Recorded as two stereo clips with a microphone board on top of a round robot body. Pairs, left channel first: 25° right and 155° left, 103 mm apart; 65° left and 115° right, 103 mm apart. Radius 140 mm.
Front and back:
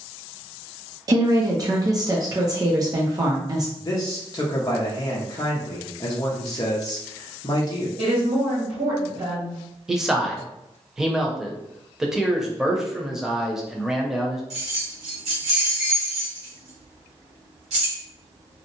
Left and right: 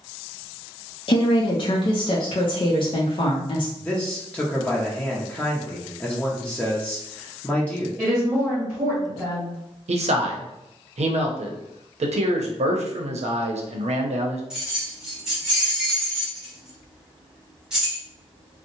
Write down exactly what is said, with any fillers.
Kinraid had turned his steps towards Haytersbank Farm as this took her by the hand kindly, as one who says, "My dear." It is more important than... He sighed. He melted. The tears burst from his eyes and ran down his...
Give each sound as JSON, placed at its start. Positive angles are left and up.
{"t": 1.1, "sound": "a woman speaking", "azimuth_deg": 105, "distance_m": 0.6}
{"t": 3.8, "sound": "a man speaking", "azimuth_deg": 0, "distance_m": 0.7}
{"t": 8.0, "sound": "a woman speaking", "azimuth_deg": 170, "distance_m": 1.4}
{"t": 9.9, "sound": "a man speaking", "azimuth_deg": -115, "distance_m": 0.6}
{"t": 14.5, "sound": "keys jangling", "azimuth_deg": 165, "distance_m": 1.2}